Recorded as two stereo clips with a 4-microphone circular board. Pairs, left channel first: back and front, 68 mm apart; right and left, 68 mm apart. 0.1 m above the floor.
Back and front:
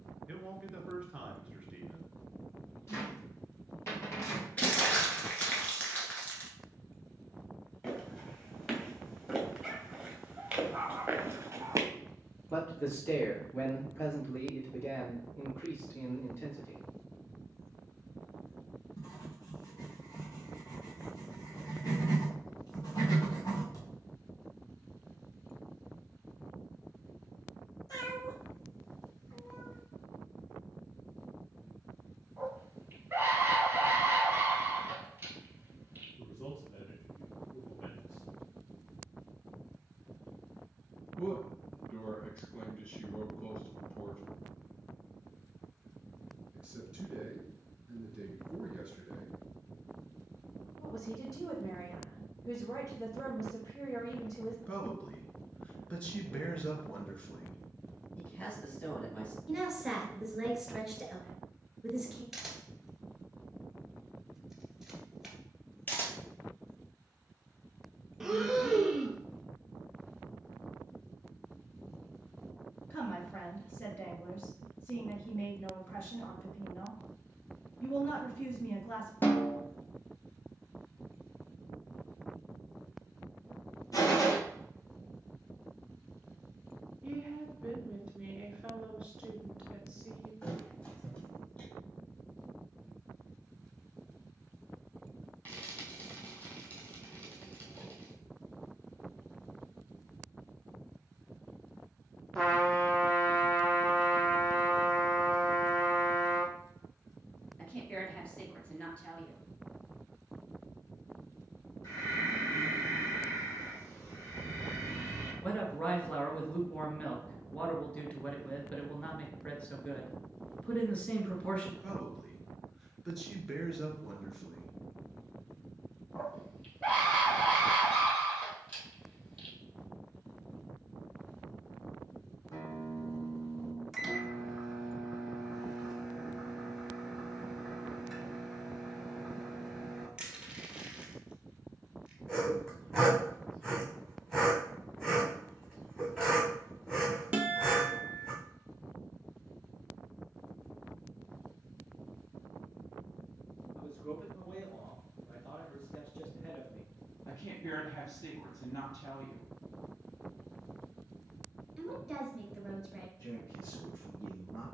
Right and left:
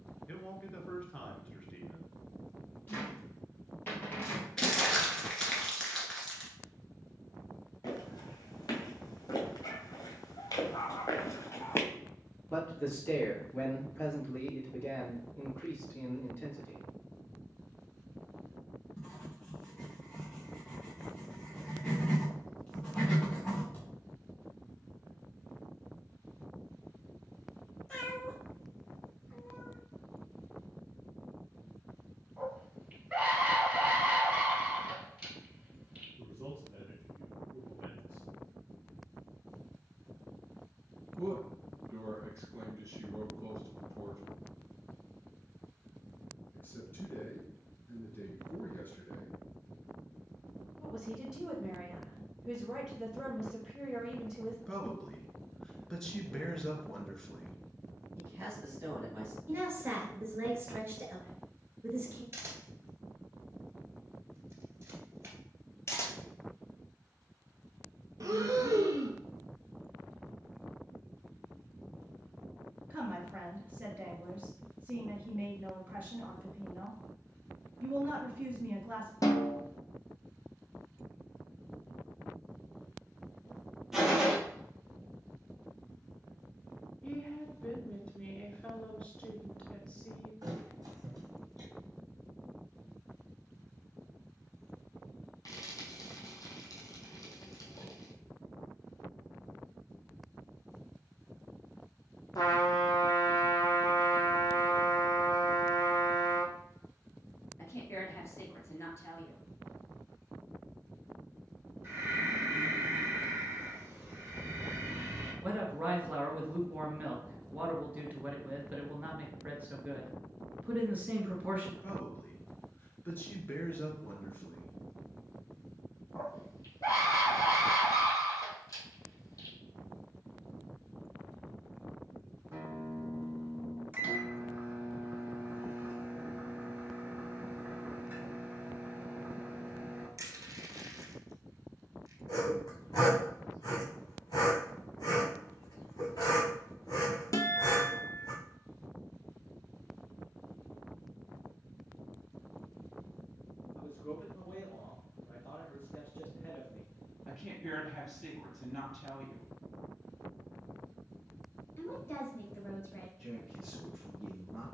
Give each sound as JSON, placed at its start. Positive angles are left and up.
{"t": 0.3, "sound": "a man speaking", "azimuth_deg": -45, "distance_m": 1.1}
{"t": 2.9, "sound": "a cupboard door", "azimuth_deg": -145, "distance_m": 2.5}
{"t": 4.6, "sound": "crumpling", "azimuth_deg": -155, "distance_m": 1.5}
{"t": 7.8, "sound": "footsteps", "azimuth_deg": -100, "distance_m": 2.5}
{"t": 12.5, "sound": "a man speaking", "azimuth_deg": -135, "distance_m": 2.0}
{"t": 19.0, "sound": "writing", "azimuth_deg": -160, "distance_m": 2.0}
{"t": 23.7, "sound": "a thud", "azimuth_deg": -150, "distance_m": 2.0}
{"t": 27.9, "sound": "a cat meowing", "azimuth_deg": -165, "distance_m": 2.5}
{"t": 32.4, "sound": "a scream", "azimuth_deg": 15, "distance_m": 1.9}
{"t": 36.2, "sound": "a man speaking", "azimuth_deg": 140, "distance_m": 1.7}
{"t": 41.2, "sound": "a man speaking", "azimuth_deg": 115, "distance_m": 2.0}
{"t": 46.5, "sound": "a man speaking", "azimuth_deg": -60, "distance_m": 1.9}
{"t": 50.8, "sound": "a woman speaking", "azimuth_deg": 170, "distance_m": 2.5}
{"t": 54.7, "sound": "a man speaking", "azimuth_deg": -155, "distance_m": 1.1}
{"t": 58.2, "sound": "a man speaking", "azimuth_deg": 125, "distance_m": 2.0}
{"t": 59.5, "sound": "a woman speaking", "azimuth_deg": 80, "distance_m": 1.5}
{"t": 62.3, "sound": "a camera shutter", "azimuth_deg": 80, "distance_m": 1.3}
{"t": 65.9, "sound": "a camera shutter", "azimuth_deg": -125, "distance_m": 1.1}
{"t": 68.2, "sound": "breathing", "azimuth_deg": 80, "distance_m": 0.6}
{"t": 72.9, "sound": "a woman speaking", "azimuth_deg": 140, "distance_m": 1.6}
{"t": 79.2, "sound": "a snare drum", "azimuth_deg": -120, "distance_m": 0.9}
{"t": 83.9, "sound": "a gunshot", "azimuth_deg": 175, "distance_m": 1.7}
{"t": 87.0, "sound": "a woman speaking", "azimuth_deg": -45, "distance_m": 1.1}
{"t": 90.4, "sound": "a thud", "azimuth_deg": 110, "distance_m": 1.5}
{"t": 95.5, "sound": "frying", "azimuth_deg": -115, "distance_m": 1.4}
{"t": 102.3, "sound": "a trumpet", "azimuth_deg": -100, "distance_m": 1.2}
{"t": 107.6, "sound": "a woman speaking", "azimuth_deg": -115, "distance_m": 1.8}
{"t": 111.8, "sound": "breathing", "azimuth_deg": 145, "distance_m": 2.0}
{"t": 115.4, "sound": "a man speaking", "azimuth_deg": 125, "distance_m": 1.2}
{"t": 121.8, "sound": "a man speaking", "azimuth_deg": -90, "distance_m": 1.3}
{"t": 126.2, "sound": "a scream", "azimuth_deg": -110, "distance_m": 2.5}
{"t": 132.5, "sound": "a guitar", "azimuth_deg": 145, "distance_m": 1.6}
{"t": 133.9, "sound": "a microwave", "azimuth_deg": 85, "distance_m": 0.9}
{"t": 140.2, "sound": "crushing", "azimuth_deg": 70, "distance_m": 1.1}
{"t": 142.3, "sound": "sawing", "azimuth_deg": -100, "distance_m": 2.5}
{"t": 147.3, "sound": "a guitar", "azimuth_deg": -65, "distance_m": 0.7}
{"t": 153.8, "sound": "a man speaking", "azimuth_deg": -120, "distance_m": 1.2}
{"t": 157.3, "sound": "a woman speaking", "azimuth_deg": 180, "distance_m": 3.0}
{"t": 161.8, "sound": "a woman speaking", "azimuth_deg": -80, "distance_m": 1.8}
{"t": 163.2, "sound": "a man speaking", "azimuth_deg": -165, "distance_m": 1.8}